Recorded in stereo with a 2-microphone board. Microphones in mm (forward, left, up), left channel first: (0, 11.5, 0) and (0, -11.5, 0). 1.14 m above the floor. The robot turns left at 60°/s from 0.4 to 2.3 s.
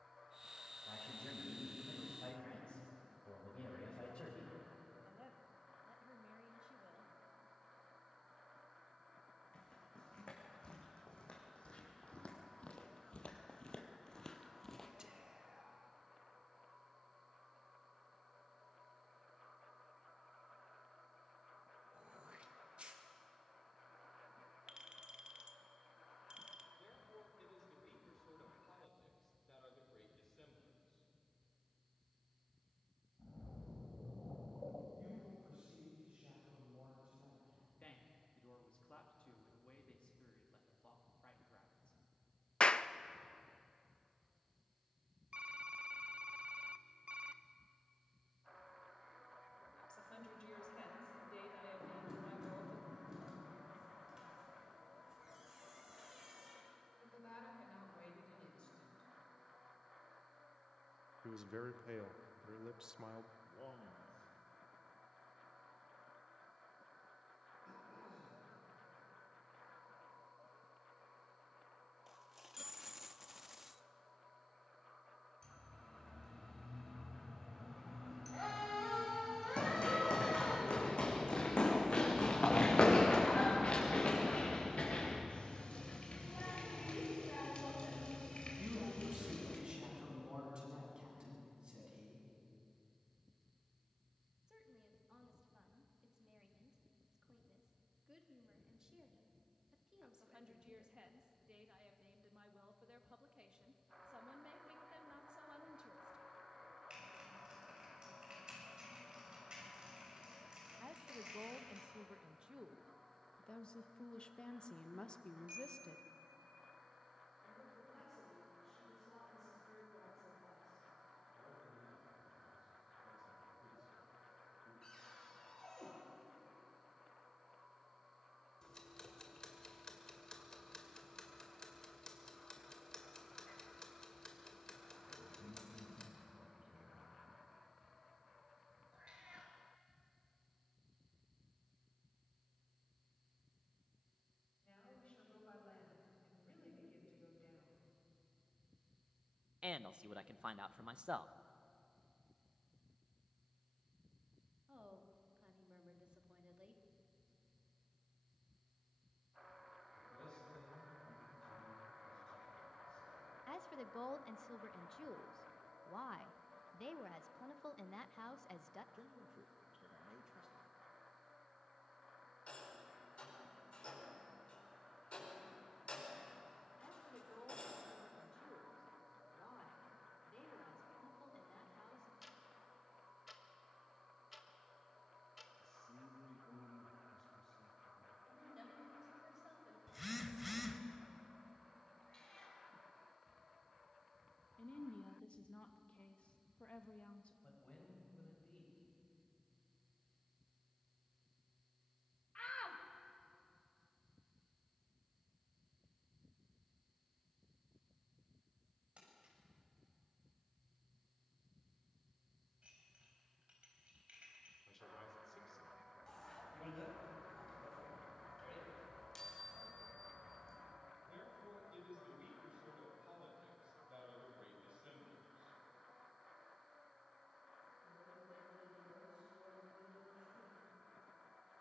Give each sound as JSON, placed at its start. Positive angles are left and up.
{"t": 0.8, "sound": "a man speaking", "azimuth_deg": 145, "distance_m": 6.0}
{"t": 5.0, "sound": "a woman speaking", "side_deg": -40, "distance_m": 2.0}
{"t": 9.5, "sound": "footsteps", "side_deg": 45, "distance_m": 5.5}
{"t": 15.0, "sound": "whispering", "side_deg": -30, "distance_m": 1.5}
{"t": 21.9, "sound": "throat clearing", "side_deg": -65, "distance_m": 1.6}
{"t": 24.7, "sound": "a clink", "side_deg": -40, "distance_m": 1.1}
{"t": 26.8, "sound": "a man speaking", "side_deg": 15, "distance_m": 4.5}
{"t": 33.2, "sound": "a splash", "side_deg": 40, "distance_m": 3.0}
{"t": 35.0, "sound": "a man speaking", "side_deg": -80, "distance_m": 5.0}
{"t": 37.8, "sound": "a man speaking", "side_deg": 55, "distance_m": 2.0}
{"t": 42.6, "sound": "a clap", "side_deg": 55, "distance_m": 0.5}
{"t": 45.3, "sound": "typing on a keyboard", "side_deg": -70, "distance_m": 0.7}
{"t": 49.8, "sound": "a woman speaking", "side_deg": 45, "distance_m": 4.0}
{"t": 51.8, "sound": "knocking", "side_deg": -25, "distance_m": 5.5}
{"t": 57.0, "sound": "a woman speaking", "side_deg": 55, "distance_m": 4.0}
{"t": 61.2, "sound": "a man speaking", "side_deg": -35, "distance_m": 0.7}
{"t": 63.5, "sound": "a man speaking", "side_deg": 55, "distance_m": 1.2}
{"t": 67.7, "sound": "throat clearing", "side_deg": 10, "distance_m": 7.0}
{"t": 72.1, "sound": "a dropped coin", "side_deg": -20, "distance_m": 0.7}
{"t": 75.4, "sound": "a siren", "side_deg": 35, "distance_m": 5.5}
{"t": 79.6, "sound": "running footsteps", "side_deg": 55, "distance_m": 2.5}
{"t": 85.3, "sound": "a running tap", "side_deg": 70, "distance_m": 3.5}
{"t": 88.6, "sound": "a man speaking", "side_deg": -55, "distance_m": 9.5}
{"t": 94.5, "sound": "a woman speaking", "side_deg": -35, "distance_m": 2.5}
{"t": 100.0, "sound": "a woman speaking", "side_deg": -40, "distance_m": 1.7}
{"t": 106.9, "sound": "typing on a keyboard", "side_deg": -35, "distance_m": 6.5}
{"t": 110.8, "sound": "a woman speaking", "side_deg": -50, "distance_m": 0.9}
{"t": 113.4, "sound": "a woman speaking", "side_deg": 40, "distance_m": 1.1}
{"t": 115.5, "sound": "a chime", "side_deg": -80, "distance_m": 6.5}
{"t": 117.4, "sound": "a woman speaking", "side_deg": 5, "distance_m": 5.0}
{"t": 121.3, "sound": "a man speaking", "side_deg": -20, "distance_m": 8.0}
{"t": 124.8, "sound": "a cupboard door", "side_deg": 35, "distance_m": 6.5}
{"t": 128.6, "sound": "ticking", "side_deg": 40, "distance_m": 2.0}
{"t": 135.0, "sound": "a man speaking", "side_deg": -75, "distance_m": 5.5}
{"t": 138.9, "sound": "a cat meowing", "side_deg": -55, "distance_m": 3.0}
{"t": 144.6, "sound": "a woman speaking", "side_deg": 85, "distance_m": 8.0}
{"t": 149.6, "sound": "a man speaking", "side_deg": -50, "distance_m": 0.6}
{"t": 154.7, "sound": "a woman speaking", "side_deg": -70, "distance_m": 1.9}
{"t": 159.9, "sound": "a man speaking", "side_deg": 40, "distance_m": 6.5}
{"t": 163.5, "sound": "a woman speaking", "side_deg": 15, "distance_m": 0.6}
{"t": 168.9, "sound": "a man speaking", "side_deg": -35, "distance_m": 1.2}
{"t": 172.5, "sound": "a rattle", "side_deg": 65, "distance_m": 5.0}
{"t": 176.8, "sound": "a woman speaking", "side_deg": 35, "distance_m": 3.5}
{"t": 182.2, "sound": "ticking", "side_deg": 0, "distance_m": 1.4}
{"t": 185.6, "sound": "a man speaking", "side_deg": 25, "distance_m": 1.4}
{"t": 188.3, "sound": "a woman speaking", "side_deg": -30, "distance_m": 6.0}
{"t": 189.9, "sound": "a phone buzzing", "side_deg": 0, "distance_m": 1.2}
{"t": 192.0, "sound": "a cat meowing", "side_deg": 30, "distance_m": 4.0}
{"t": 194.6, "sound": "a woman speaking", "side_deg": 75, "distance_m": 1.4}
{"t": 197.4, "sound": "a man speaking", "side_deg": 55, "distance_m": 6.5}
{"t": 202.3, "sound": "a shout", "side_deg": 55, "distance_m": 1.9}
{"t": 209.0, "sound": "crumpling", "side_deg": -70, "distance_m": 5.5}
{"t": 212.6, "sound": "dishes clattering", "side_deg": -80, "distance_m": 4.5}
{"t": 214.7, "sound": "a man speaking", "side_deg": 10, "distance_m": 3.0}
{"t": 216.1, "sound": "a bicycle bell", "side_deg": 25, "distance_m": 4.5}
{"t": 221.0, "sound": "a man speaking", "side_deg": -70, "distance_m": 5.5}
{"t": 227.8, "sound": "a woman speaking", "side_deg": -90, "distance_m": 8.5}